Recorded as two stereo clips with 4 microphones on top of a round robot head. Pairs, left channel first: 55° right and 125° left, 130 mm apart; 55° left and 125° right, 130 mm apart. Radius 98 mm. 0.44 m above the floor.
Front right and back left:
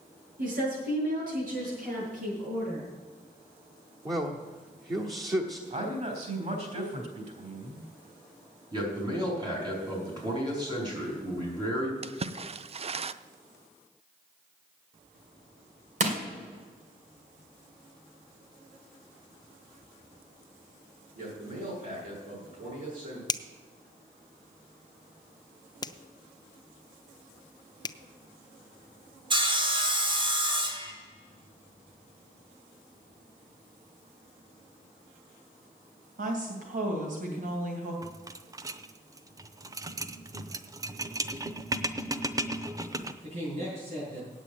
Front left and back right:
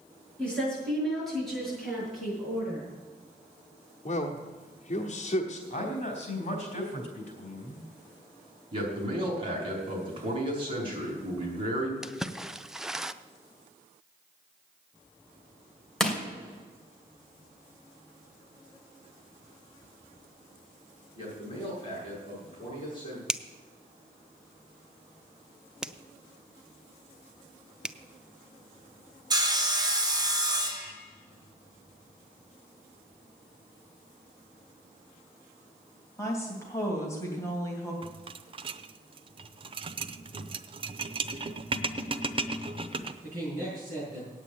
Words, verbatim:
He says female teachers can't keep order. Well, he'll sit. I do not see much difference between. Yet the male packet of the twentieth century will be very... Yet the male packet of the twentieth century... I suppose we can only hope. The king next said that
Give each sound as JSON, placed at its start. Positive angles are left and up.
{"t": 0.4, "sound": "a woman speaking", "azimuth_deg": 135, "distance_m": 6.0}
{"t": 4.0, "sound": "a man speaking", "azimuth_deg": 70, "distance_m": 1.3}
{"t": 5.7, "sound": "a man speaking", "azimuth_deg": 95, "distance_m": 4.5}
{"t": 8.7, "sound": "a man speaking", "azimuth_deg": -175, "distance_m": 5.0}
{"t": 12.0, "sound": "a splash", "azimuth_deg": 150, "distance_m": 0.6}
{"t": 16.0, "sound": "crushing", "azimuth_deg": 140, "distance_m": 2.5}
{"t": 21.1, "sound": "a man speaking", "azimuth_deg": 110, "distance_m": 6.0}
{"t": 23.3, "sound": "a finger snap", "azimuth_deg": -45, "distance_m": 0.7}
{"t": 29.3, "sound": "sawing", "azimuth_deg": 175, "distance_m": 1.9}
{"t": 36.2, "sound": "a woman speaking", "azimuth_deg": 120, "distance_m": 2.5}
{"t": 38.0, "sound": "a rattle", "azimuth_deg": -175, "distance_m": 0.7}
{"t": 43.2, "sound": "a man speaking", "azimuth_deg": 160, "distance_m": 7.0}